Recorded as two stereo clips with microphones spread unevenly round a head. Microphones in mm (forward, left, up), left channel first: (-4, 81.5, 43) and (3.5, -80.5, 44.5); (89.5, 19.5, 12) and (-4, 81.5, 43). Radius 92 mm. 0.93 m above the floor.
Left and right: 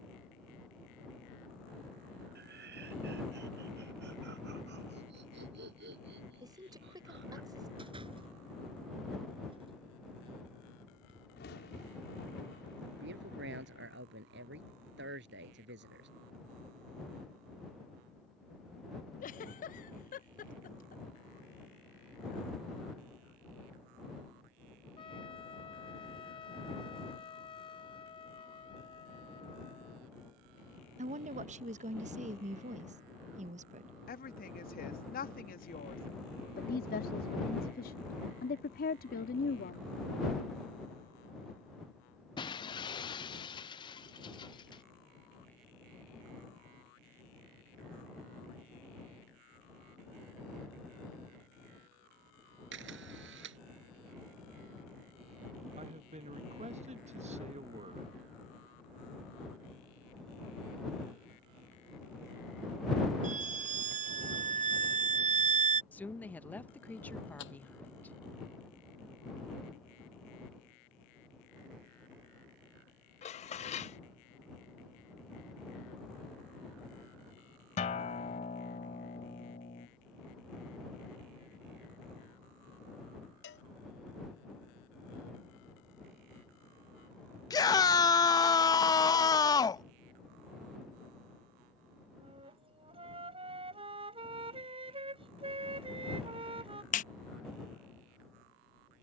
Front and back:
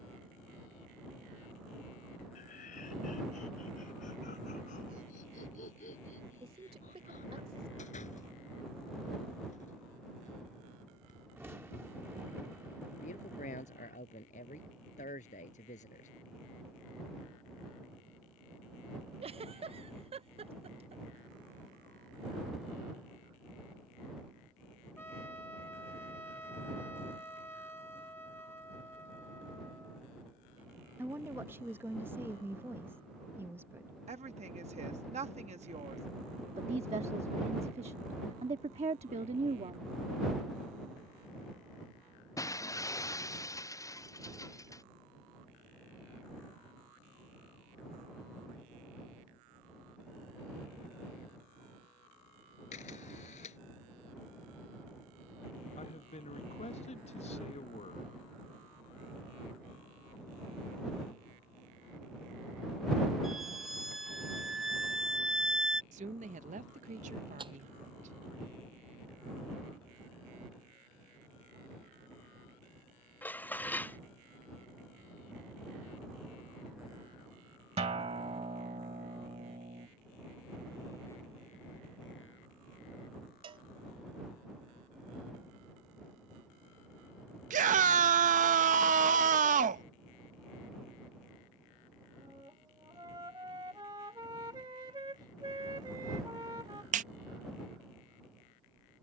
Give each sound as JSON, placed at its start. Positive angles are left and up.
{"t": 2.4, "sound": "laughter", "azimuth_deg": -60}
{"t": 6.4, "sound": "a woman speaking", "azimuth_deg": -155}
{"t": 7.8, "sound": "a door slam", "azimuth_deg": -25}
{"t": 11.4, "sound": "a crack", "azimuth_deg": 75}
{"t": 13.0, "sound": "a man speaking", "azimuth_deg": -70}
{"t": 19.2, "sound": "a giggle", "azimuth_deg": 110}
{"t": 25.0, "sound": "a trumpet", "azimuth_deg": 35}
{"t": 31.0, "sound": "a woman speaking", "azimuth_deg": -135}
{"t": 34.1, "sound": "a woman speaking", "azimuth_deg": 120}
{"t": 36.6, "sound": "a woman speaking", "azimuth_deg": 115}
{"t": 42.4, "sound": "breaking glass", "azimuth_deg": 30}
{"t": 52.7, "sound": "a camera shutter", "azimuth_deg": -75}
{"t": 55.8, "sound": "a man speaking", "azimuth_deg": -40}
{"t": 63.2, "sound": "a violin", "azimuth_deg": -115}
{"t": 65.9, "sound": "a woman speaking", "azimuth_deg": 170}
{"t": 67.4, "sound": "tearing paper", "azimuth_deg": 105}
{"t": 73.2, "sound": "dishes clattering", "azimuth_deg": 40}
{"t": 77.8, "sound": "a guitar", "azimuth_deg": 140}
{"t": 83.4, "sound": "a cowbell", "azimuth_deg": 115}
{"t": 87.5, "sound": "a scream", "azimuth_deg": 155}
{"t": 92.2, "sound": "a flute", "azimuth_deg": -145}
{"t": 96.9, "sound": "a clap", "azimuth_deg": 135}